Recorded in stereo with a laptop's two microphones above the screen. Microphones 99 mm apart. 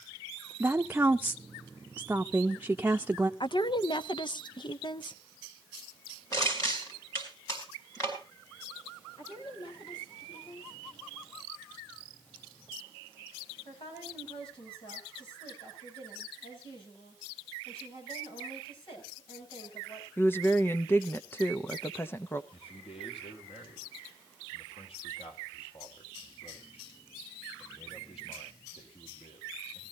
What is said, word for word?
That accounts... Stopping, she cast a glance. Are there any Methodist heathens? Are there any Methodist heathens? Her father composed himself to sleep after dinner, as usual, and she had then only to sit and think of what... He was very indignant, too, at the peasant girl. In a few days, they were married, and the prince forgot his father and his brothers, and made up his mind that he would live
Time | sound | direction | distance
0.6 | a woman speaking | 20° right (ahead or behind) | 0.6 m
3.4 | a woman speaking | 50° left (ahead or behind) | 0.5 m
6.3 | crushing | 35° left (ahead or behind) | 4.5 m
9.2 | a woman speaking | 55° left (ahead or behind) | 2.5 m
13.7 | a woman speaking | 60° left (ahead or behind) | 7.5 m
20.2 | a woman speaking | 25° left (ahead or behind) | 0.6 m
22.5 | a man speaking | 75° left (ahead or behind) | 3.5 m